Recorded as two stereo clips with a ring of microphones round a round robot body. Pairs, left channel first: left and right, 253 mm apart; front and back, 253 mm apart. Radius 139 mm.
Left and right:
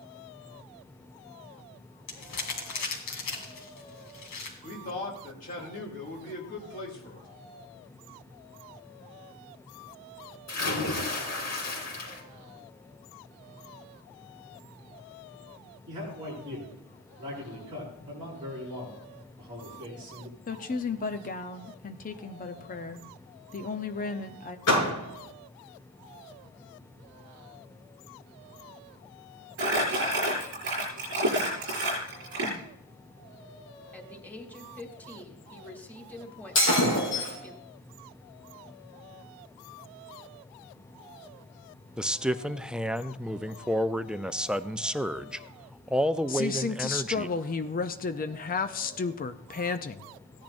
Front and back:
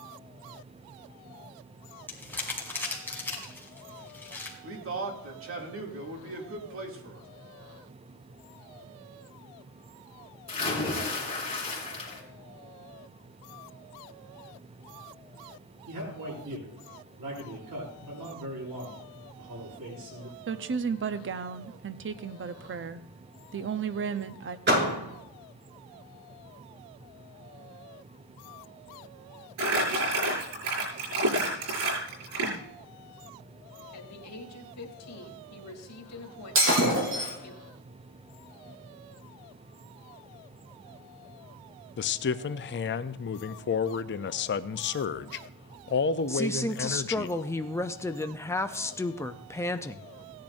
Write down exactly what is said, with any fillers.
We thought that Chattanooga would be a good place for her. He had white beard, raggedly cut, but not very long, a hollow face. And though choosing but a gown and taking but a prayer, the only raiment I... At the age of fifteen, he received an appointment. The stiffened hand moving forward in a sudden surge. All the weight Ceasing and energy. Ceasing to struggle, he rested in half stupor, panting.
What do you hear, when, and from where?
2.1 s crumpling: 80° left, 2.5 m
4.6 s a man speaking: 150° left, 2.5 m
10.5 s a splash: 70° left, 3.5 m
15.9 s a man speaking: 165° right, 6.5 m
20.5 s a woman speaking: 145° left, 0.7 m
24.7 s a door slam: 130° left, 7 m
29.6 s crumpling: 140° right, 6.5 m
33.9 s a woman speaking: 5° left, 2 m
36.5 s breaking glass: 140° left, 5 m
42.0 s a man speaking: 5° right, 0.5 m
46.3 s a woman speaking: 70° left, 0.6 m